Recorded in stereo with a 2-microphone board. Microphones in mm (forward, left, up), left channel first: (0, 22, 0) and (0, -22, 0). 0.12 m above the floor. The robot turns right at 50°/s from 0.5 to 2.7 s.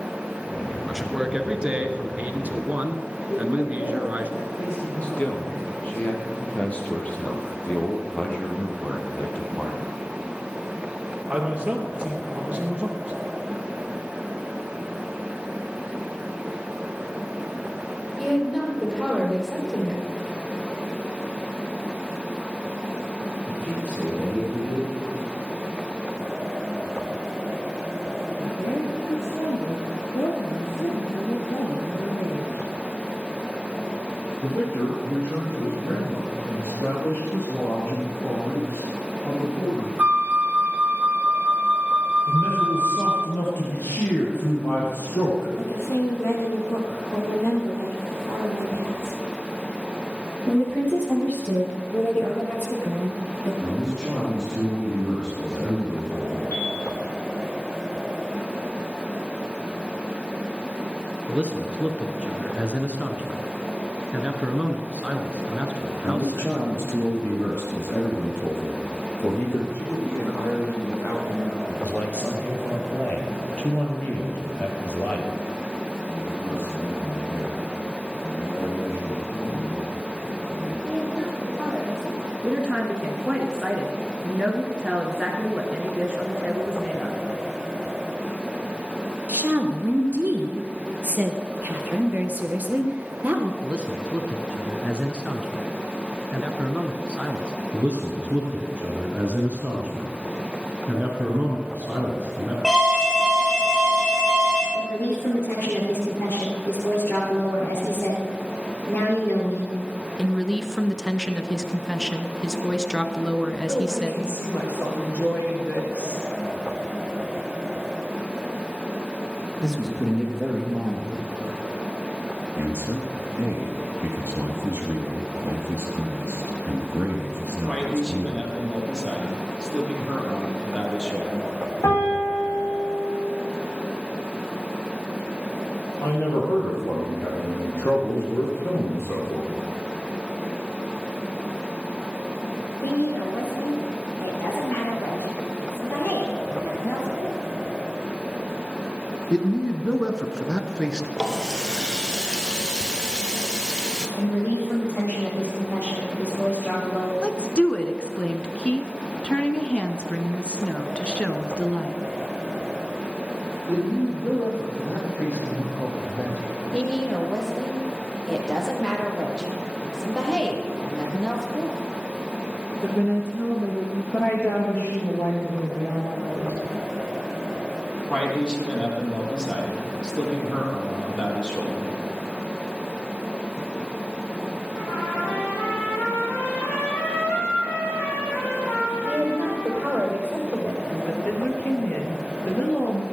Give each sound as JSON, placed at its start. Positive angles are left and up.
{"t": 0.9, "sound": "a man speaking", "azimuth_deg": -175, "distance_m": 1.6}
{"t": 3.3, "sound": "a man speaking", "side_deg": 75, "distance_m": 6.5}
{"t": 5.0, "sound": "a man speaking", "side_deg": 35, "distance_m": 3.0}
{"t": 11.3, "sound": "a man speaking", "side_deg": -30, "distance_m": 3.5}
{"t": 18.2, "sound": "a woman speaking", "side_deg": 0, "distance_m": 5.5}
{"t": 23.5, "sound": "a man speaking", "side_deg": 45, "distance_m": 8.5}
{"t": 28.3, "sound": "a woman speaking", "side_deg": 70, "distance_m": 3.0}
{"t": 34.4, "sound": "a man speaking", "side_deg": 60, "distance_m": 7.5}
{"t": 40.0, "sound": "a flute", "side_deg": -35, "distance_m": 0.6}
{"t": 42.3, "sound": "a man speaking", "side_deg": 50, "distance_m": 4.5}
{"t": 45.6, "sound": "a woman speaking", "side_deg": 65, "distance_m": 4.0}
{"t": 50.5, "sound": "a woman speaking", "side_deg": 35, "distance_m": 3.5}
{"t": 53.6, "sound": "a man speaking", "side_deg": 10, "distance_m": 7.0}
{"t": 56.5, "sound": "a piano", "side_deg": 40, "distance_m": 5.5}
{"t": 61.3, "sound": "a man speaking", "side_deg": -30, "distance_m": 1.7}
{"t": 66.0, "sound": "a man speaking", "side_deg": 55, "distance_m": 3.0}
{"t": 69.7, "sound": "a man speaking", "side_deg": 75, "distance_m": 5.5}
{"t": 71.7, "sound": "a man speaking", "side_deg": 35, "distance_m": 3.5}
{"t": 76.1, "sound": "a man speaking", "side_deg": 60, "distance_m": 8.5}
{"t": 80.8, "sound": "a woman speaking", "side_deg": 5, "distance_m": 5.5}
{"t": 82.4, "sound": "a woman speaking", "side_deg": -20, "distance_m": 1.8}
{"t": 89.3, "sound": "a woman speaking", "side_deg": -40, "distance_m": 2.0}
{"t": 93.6, "sound": "a man speaking", "side_deg": -20, "distance_m": 1.4}
{"t": 97.7, "sound": "a man speaking", "side_deg": -40, "distance_m": 4.0}
{"t": 102.6, "sound": "an alarm", "side_deg": 0, "distance_m": 8.0}
{"t": 104.7, "sound": "a woman speaking", "side_deg": 55, "distance_m": 7.5}
{"t": 110.2, "sound": "a woman speaking", "side_deg": -5, "distance_m": 1.2}
{"t": 113.7, "sound": "a woman speaking", "side_deg": 50, "distance_m": 6.5}
{"t": 119.6, "sound": "a man speaking", "side_deg": -10, "distance_m": 2.5}
{"t": 122.6, "sound": "a man speaking", "side_deg": -45, "distance_m": 1.9}
{"t": 127.6, "sound": "a man speaking", "side_deg": 15, "distance_m": 3.5}
{"t": 131.8, "sound": "a piano", "side_deg": 80, "distance_m": 6.5}
{"t": 136.0, "sound": "a man speaking", "side_deg": 75, "distance_m": 5.0}
{"t": 142.8, "sound": "a woman speaking", "side_deg": 50, "distance_m": 4.5}
{"t": 149.3, "sound": "a man speaking", "side_deg": 15, "distance_m": 1.5}
{"t": 151.2, "sound": "a running tap", "side_deg": 10, "distance_m": 1.8}
{"t": 154.2, "sound": "a woman speaking", "side_deg": 40, "distance_m": 7.0}
{"t": 157.2, "sound": "a woman speaking", "side_deg": 25, "distance_m": 1.1}
{"t": 163.7, "sound": "a man speaking", "side_deg": 30, "distance_m": 5.0}
{"t": 166.7, "sound": "a woman speaking", "side_deg": 15, "distance_m": 3.5}
{"t": 172.8, "sound": "a woman speaking", "side_deg": -25, "distance_m": 2.0}
{"t": 174.1, "sound": "a woman speaking", "side_deg": 45, "distance_m": 6.5}
{"t": 178.1, "sound": "a man speaking", "side_deg": 20, "distance_m": 5.0}
{"t": 184.8, "sound": "a trumpet", "side_deg": 65, "distance_m": 5.5}
{"t": 189.1, "sound": "a woman speaking", "side_deg": -30, "distance_m": 5.0}
{"t": 190.9, "sound": "a woman speaking", "side_deg": 35, "distance_m": 3.0}